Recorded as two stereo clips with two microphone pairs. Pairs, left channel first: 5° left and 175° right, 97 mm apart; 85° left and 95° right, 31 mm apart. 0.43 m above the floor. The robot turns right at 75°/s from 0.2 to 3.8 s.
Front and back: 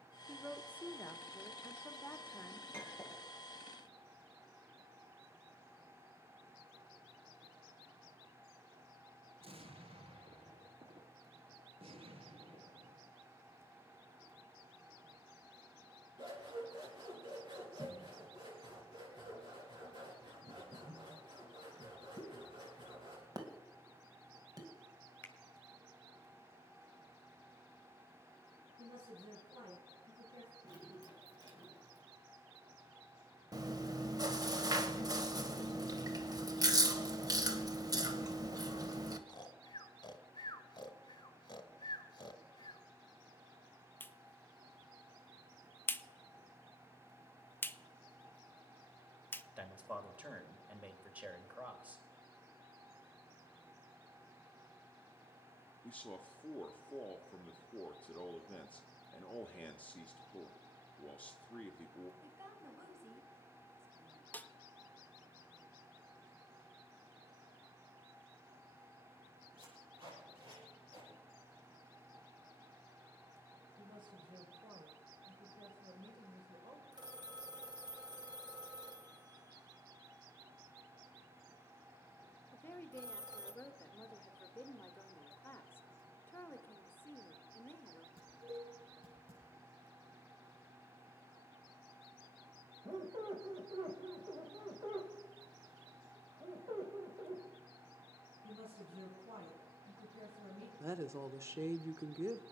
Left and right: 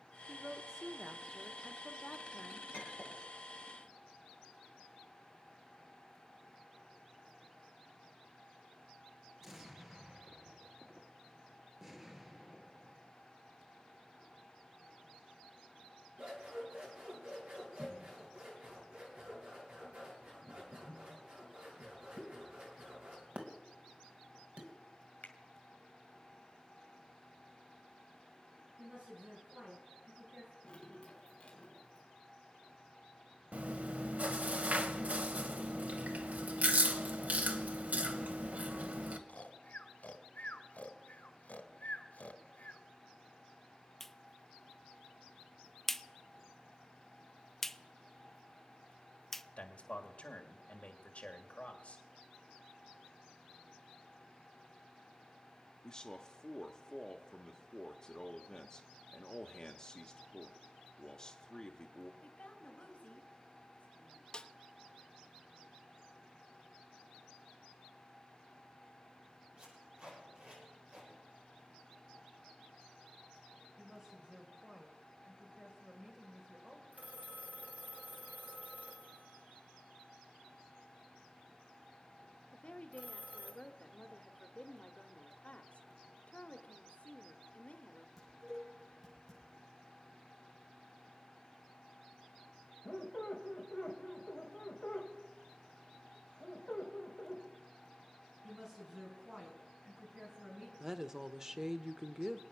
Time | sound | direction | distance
0.3 | a woman speaking | 90° right | 1.2 m
2.7 | a clink | 70° left | 6.5 m
9.4 | an explosion | straight behind | 1.5 m
16.2 | scissors | 140° right | 8 m
22.2 | a pop | 130° right | 2 m
25.2 | a finger snap | 75° left | 1.8 m
28.8 | a woman speaking | 145° right | 6 m
30.6 | dripping | 140° left | 4 m
33.5 | chewing | 130° right | 1.1 m
39.3 | snoring | 45° left | 0.9 m
44.0 | a clap | 5° left | 0.5 m
49.6 | a man speaking | 115° left | 1.9 m
55.8 | a man speaking | 55° left | 0.8 m
62.2 | a woman speaking | 125° left | 2.5 m
64.3 | a snare drum | 55° left | 0.5 m
69.6 | tape being pulled | 145° right | 9 m
73.8 | a woman speaking | 165° right | 2 m
76.9 | a phone ringing | 135° right | 2 m
82.5 | a woman speaking | 60° left | 1.0 m
88.2 | dishes clattering | 165° left | 7 m
92.8 | a squeak | 140° left | 3.5 m
98.4 | a woman speaking | 170° right | 4.5 m
100.8 | a woman speaking | 155° right | 0.8 m